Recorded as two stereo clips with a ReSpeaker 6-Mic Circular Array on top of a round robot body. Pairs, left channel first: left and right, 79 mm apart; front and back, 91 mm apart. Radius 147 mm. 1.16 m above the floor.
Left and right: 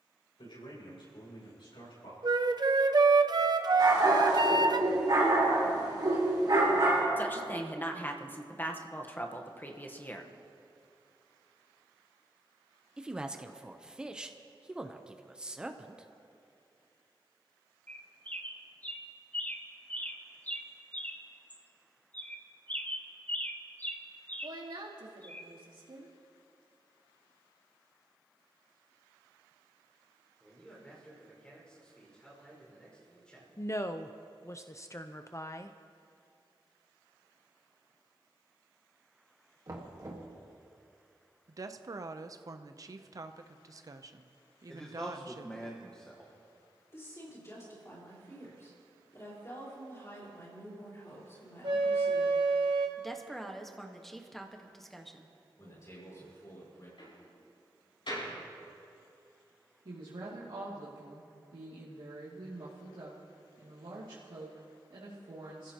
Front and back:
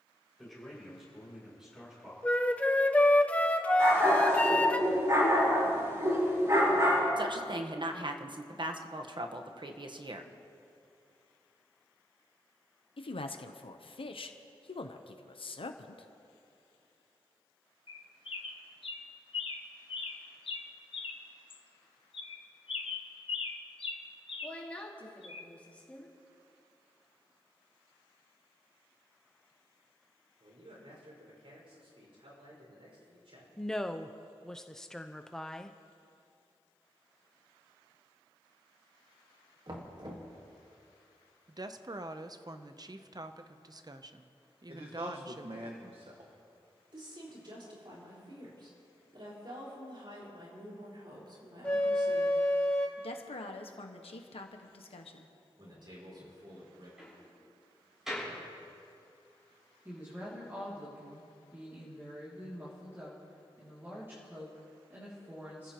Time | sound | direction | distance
0.4 | a man speaking | 90° left | 6 m
2.2 | a flute | 75° right | 0.9 m
3.8 | a dog barking | 125° right | 6.5 m
7.2 | a woman speaking | 155° left | 1.3 m
13.0 | a man speaking | 10° right | 0.9 m
17.9 | a bird | 20° left | 1.2 m
24.4 | a woman speaking | 75° right | 3.5 m
30.4 | a man speaking | 170° left | 5.5 m
33.6 | a woman speaking | 80° left | 0.7 m
39.7 | knocking | 140° right | 1.8 m
41.5 | a woman speaking | 135° right | 0.8 m
44.7 | a man speaking | 170° left | 1.6 m
46.9 | a woman speaking | 145° left | 5 m
51.6 | a flute | 75° right | 1.2 m
53.0 | a woman speaking | 5° left | 1.6 m
55.6 | a man speaking | 140° left | 6.5 m
57.0 | a door slam | 95° left | 8 m
59.9 | a woman speaking | 115° right | 2.5 m